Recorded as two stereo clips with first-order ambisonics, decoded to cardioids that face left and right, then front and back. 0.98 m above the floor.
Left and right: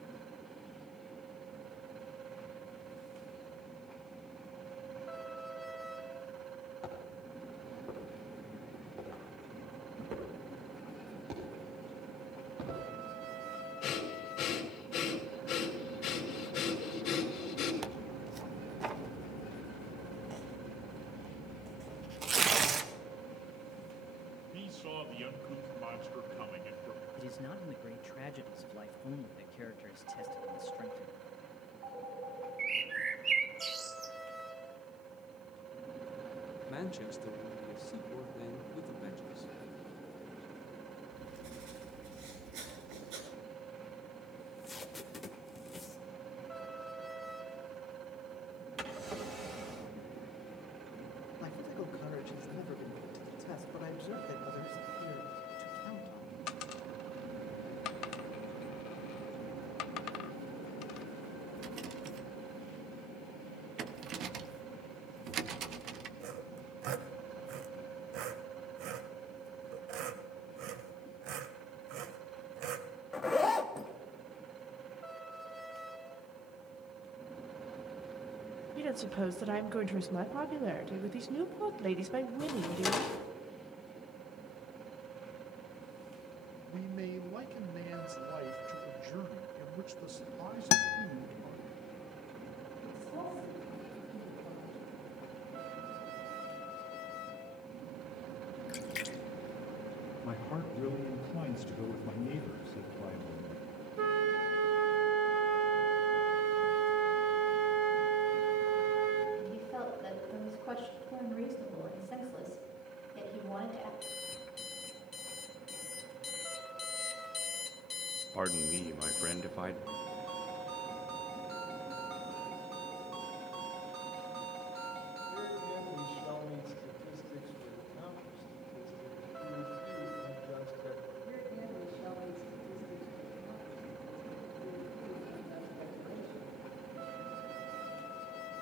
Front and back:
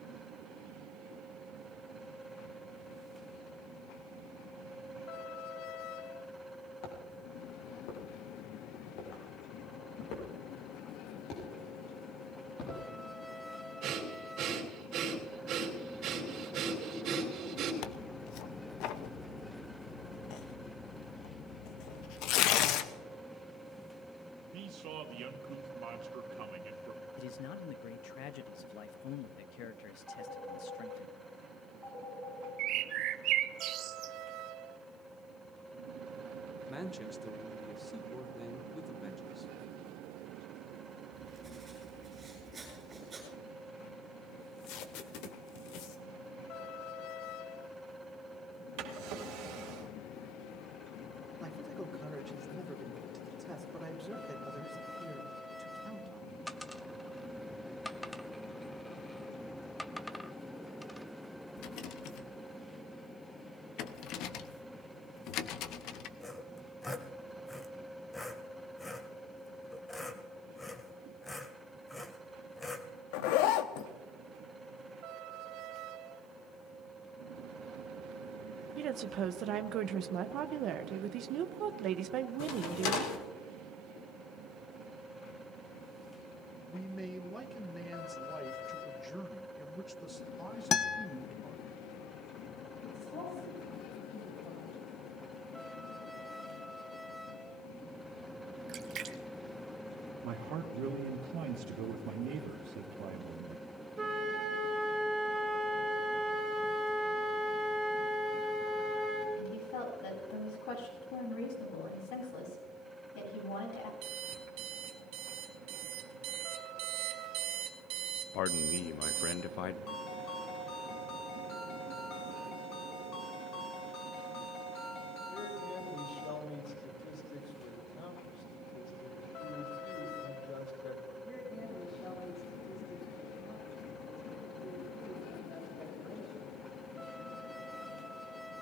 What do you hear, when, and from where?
6.8 s footsteps: 15° left, 4 m; by 12.8 s 55° right, 7 m
13.8 s breathing: 135° left, 3.5 m
17.8 s tearing paper: 25° right, 0.8 m
24.5 s a man speaking: 140° right, 1.4 m
27.2 s a man speaking: 30° left, 0.8 m
30.1 s a phone ringing: 90° right, 5.5 m
32.6 s a bird: 155° right, 0.6 m
36.7 s a man speaking: 90° left, 0.8 m
41.1 s writing: 105° right, 8 m
44.4 s tape being pulled: 15° left, 1.2 m
48.8 s a drawer: 160° right, 2.5 m
51.4 s a man speaking: 90° left, 1.9 m
56.5 s a dropped coin: 85° left, 0.5 m
61.6 s a rattle: 40° right, 0.8 m
66.2 s sawing: 80° right, 1.1 m
73.1 s a zipper: 10° left, 0.8 m
78.8 s a woman speaking: 155° right, 0.7 m
82.4 s a crack: 10° left, 4 m
86.7 s a man speaking: 90° right, 1.1 m
90.7 s a guitar: 60° left, 0.7 m
92.8 s a woman speaking: 45° right, 7.5 m
98.7 s a splash: 135° left, 1.0 m
100.2 s a man speaking: 155° left, 1.6 m
104.0 s a flute: 95° right, 6 m
109.3 s a woman speaking: 5° right, 9 m
114.0 s an alarm clock: 165° left, 1.4 m
118.3 s a man speaking: 5° right, 0.5 m
119.9 s a ringtone: 40° right, 6 m
125.3 s a man speaking: 35° left, 3.5 m
131.2 s a man speaking: 75° right, 4.5 m